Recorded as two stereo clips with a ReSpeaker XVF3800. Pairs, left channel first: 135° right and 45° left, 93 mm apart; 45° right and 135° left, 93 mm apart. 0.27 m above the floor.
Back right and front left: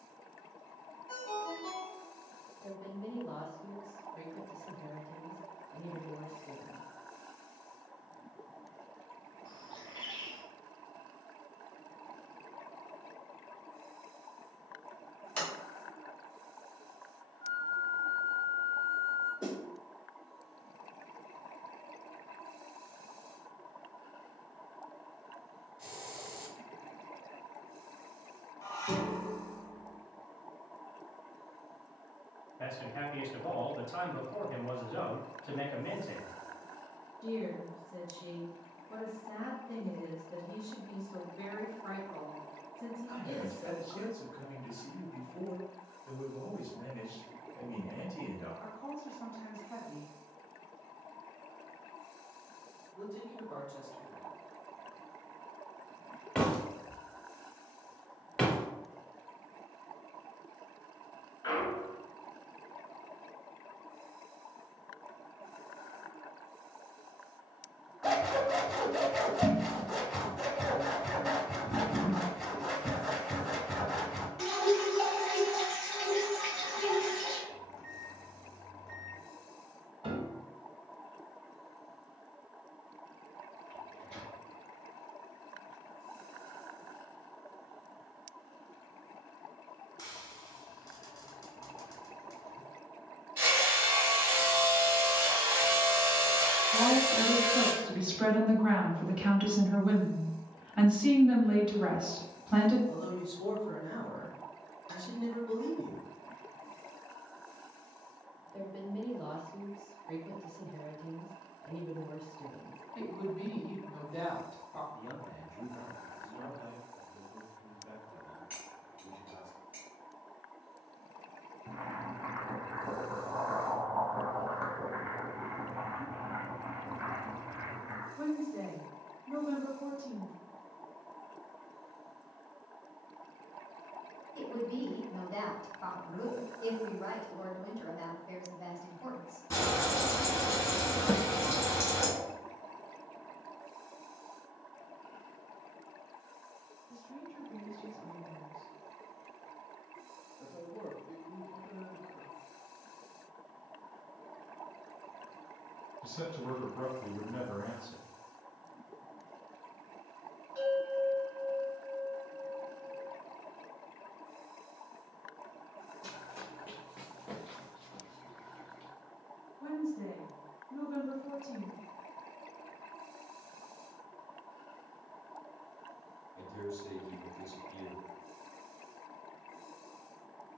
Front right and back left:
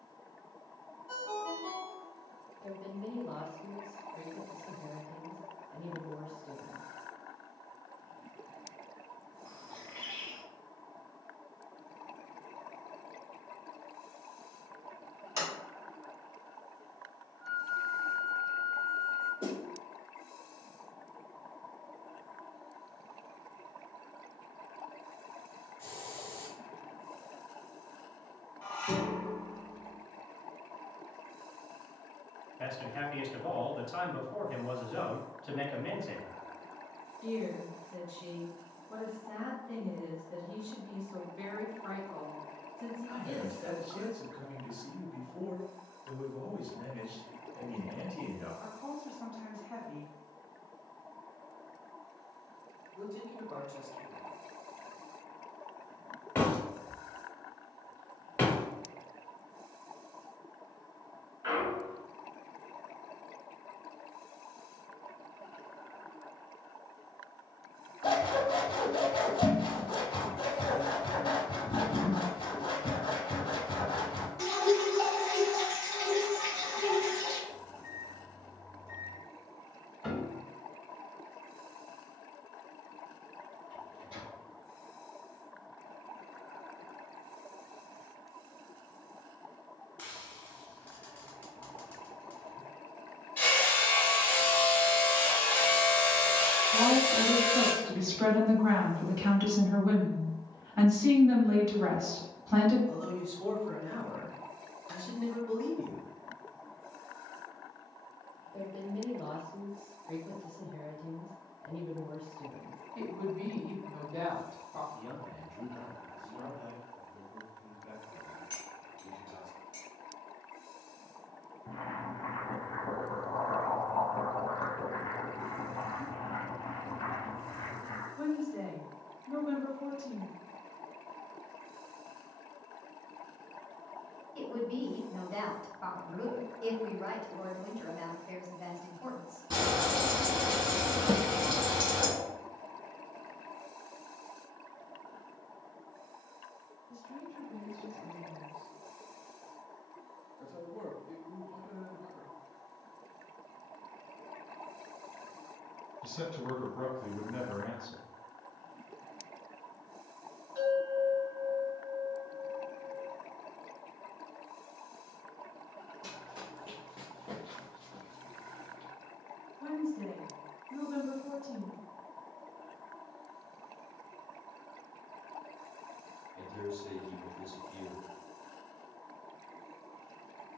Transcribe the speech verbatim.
There have been many lawsuits, frequent disinheritings, and even wars soon. Best and happiest of all, the time before him was his own, to make amends in. Dear, said she, what a sad thing it is that he should be so very frightful, since he I is haven't had a so chance of coming to see you before, though we've always managed. I mean, Auntie and I. Our calls are sometimes heavy. We'll take you to Barchester now. Wallace ordered cloaks to be spread on the ground for the Countess and her women, and seeing them laid to rest, planted... Although you swore for an hour, I should never believe you. There have been many lawsuits, frequent disinheritings, and even worse doings. It would be, no doubt. The young man drew back. This is our bag. We'll put things back on you. Here's your task. Wednesday, November fourteenth. It would be, no doubt, Papa Rude, if we write Lord Winter about affairs of vast importance. The stranger raised his eyebrows. As I work, it grew hotter and hotter. He set to work abruptly, would never answer. Wednesday, November fourteenth. I dare say he will disappear.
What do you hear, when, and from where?
1.1 s a ringtone: 160° right, 0.9 m
2.6 s a woman speaking: 105° right, 1.3 m
9.4 s a bird: 115° right, 1.0 m
15.4 s a sliding door: 160° left, 1.2 m
17.4 s a flute: 135° right, 0.7 m
19.4 s a snare drum: 125° left, 1.4 m
25.8 s a hiss: 20° right, 0.9 m
28.6 s dishes clattering: 105° right, 0.9 m
32.6 s a man speaking: 135° right, 1.3 m
37.2 s a woman speaking: 150° right, 1.8 m
43.1 s a man speaking: 155° right, 1.5 m
48.6 s a woman speaking: 170° right, 1.4 m
53.0 s a man speaking: 170° left, 1.5 m
56.4 s a door slam: 60° right, 0.7 m
61.4 s a clunk: straight behind, 0.7 m
68.0 s scissors: 45° right, 0.6 m
74.4 s dripping: 135° left, 1.2 m
77.5 s a microwave: 145° left, 0.8 m
80.0 s a piano: 50° left, 0.5 m
83.7 s a microwave: 145° left, 1.5 m
90.0 s frying: 110° right, 0.9 m
93.4 s hammering: 5° left, 0.7 m
96.7 s a woman speaking: 120° left, 1.2 m
102.9 s a man speaking: 140° right, 1.9 m
108.5 s a woman speaking: 30° right, 0.9 m
113.0 s a woman speaking: 160° left, 1.3 m
114.9 s a man speaking: 140° right, 1.2 m
116.2 s a man speaking: 65° left, 1.2 m
118.5 s cutlery clinking: 110° left, 1.1 m
121.7 s boiling: 15° right, 0.9 m
128.2 s a woman speaking: 75° left, 1.2 m
134.3 s a woman speaking: 145° right, 1.7 m
139.5 s frying: 165° left, 1.3 m
141.1 s a snare drum: 155° left, 0.6 m
146.9 s a woman speaking: 45° right, 1.3 m
150.4 s a man speaking: 135° right, 1.9 m
156.0 s a man speaking: 20° left, 1.2 m
160.6 s a bell: 100° left, 1.7 m
166.0 s running footsteps: 90° left, 0.6 m; by 168.9 s 145° left, 1.9 m
169.6 s a woman speaking: 130° right, 1.8 m
176.3 s a man speaking: 110° right, 1.2 m